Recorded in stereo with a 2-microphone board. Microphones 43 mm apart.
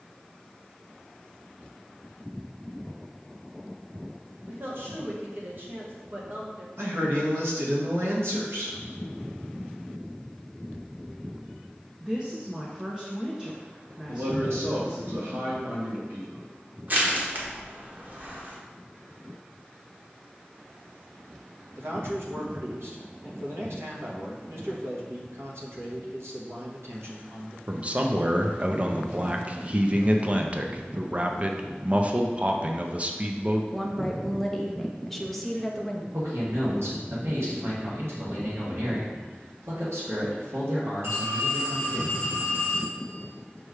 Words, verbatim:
I heard analysts didn't know answers. The letter itself is a high binding adhesive. The vouchers were produced, and for the next half hour, Mister Fledgeby concentrated his sublime attention on the... From somewhere out on the black, heaving Atlantic, the rapid, muffled popping of a speedboat... One bright moonlit evening, as she was seated at the window... Pokey and Nose, amazed to find how intimately they know an area, pluck up spirit, fold their arms, and ready to come to dinner.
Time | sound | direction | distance
4.5 | a woman speaking | 55° right (ahead or behind) | 1.3 m
6.8 | a man speaking | 75° right (ahead or behind) | 1.6 m
12.0 | a woman speaking | 20° right (ahead or behind) | 0.9 m
14.1 | a man speaking | 85° right | 2 m
16.9 | crushing | 45° right (ahead or behind) | 1.3 m
21.8 | a man speaking | 75° right (ahead or behind) | 1.4 m
27.7 | a man speaking | 30° right (ahead or behind) | 0.6 m
33.7 | a woman speaking | 5° left (ahead or behind) | 0.9 m
36.1 | a man speaking | 75° right (ahead or behind) | 2.5 m
41.0 | a phone ringing | 75° right (ahead or behind) | 2.5 m